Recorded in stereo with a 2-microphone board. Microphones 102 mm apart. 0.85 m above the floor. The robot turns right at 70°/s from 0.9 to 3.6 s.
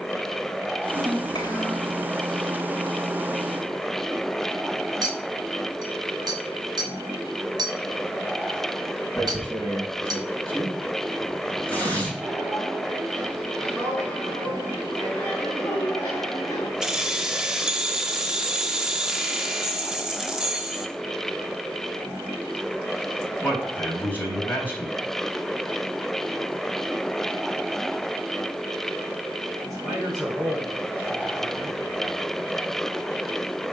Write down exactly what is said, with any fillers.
What? They're losing the basket. Spiders are rolling.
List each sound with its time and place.
0.9 s a child speaking: 105° left, 1.8 m; by 2.0 s 175° left, 1.8 m
5.0 s a clink: 40° right (ahead or behind), 1.0 m
9.2 s tearing paper: 15° left (ahead or behind), 3.5 m
12.2 s footsteps: 10° right (ahead or behind), 3.5 m; by 16.7 s 35° left (ahead or behind), 2.5 m
16.8 s keys jangling: 5° right (ahead or behind), 1.1 m
23.4 s a man speaking: 15° left (ahead or behind), 4.5 m
29.7 s a man speaking: centre (ahead or behind), 2.5 m